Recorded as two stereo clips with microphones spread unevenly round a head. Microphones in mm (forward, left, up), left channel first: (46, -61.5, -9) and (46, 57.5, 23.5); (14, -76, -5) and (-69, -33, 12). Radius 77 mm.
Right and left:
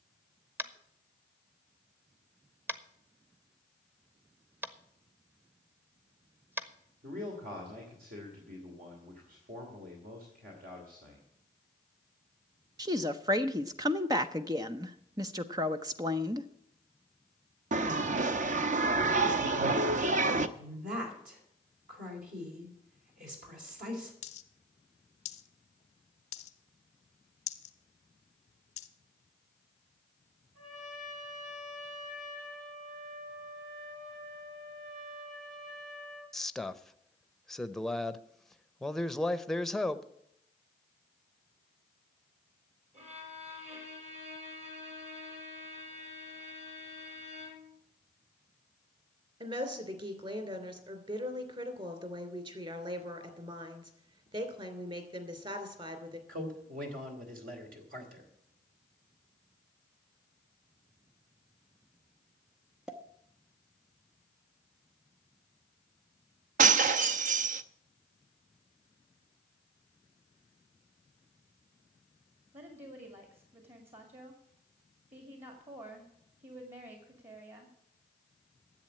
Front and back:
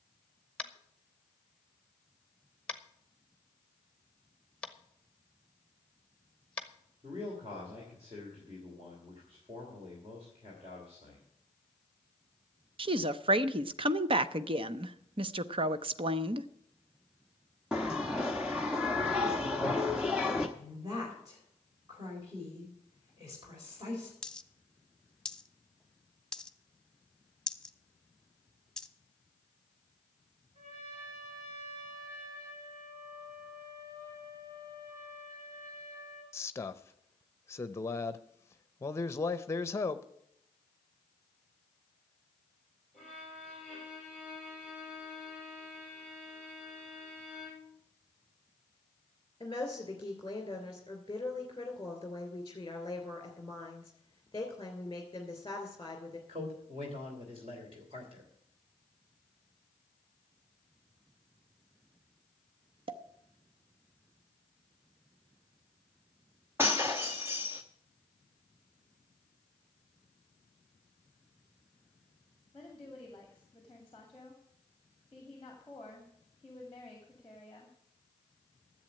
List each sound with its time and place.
0.6 s tapping: 5° left, 0.9 m
7.0 s a man speaking: 90° left, 2.5 m
12.8 s a woman speaking: 160° left, 0.6 m
17.7 s a bell: 65° left, 0.8 m
20.6 s a woman speaking: 85° left, 4.5 m
24.2 s a dropped coin: 120° right, 0.9 m
30.6 s a trumpet: 95° left, 8.5 m
36.3 s a man speaking: 25° right, 0.6 m
42.9 s a violin: 65° left, 4.5 m
49.4 s a woman speaking: 45° left, 3 m
56.3 s a man speaking: 95° left, 3 m
62.9 s a pop: straight behind, 0.9 m
66.6 s breaking glass: 75° left, 0.6 m
72.5 s a woman speaking: 50° left, 2 m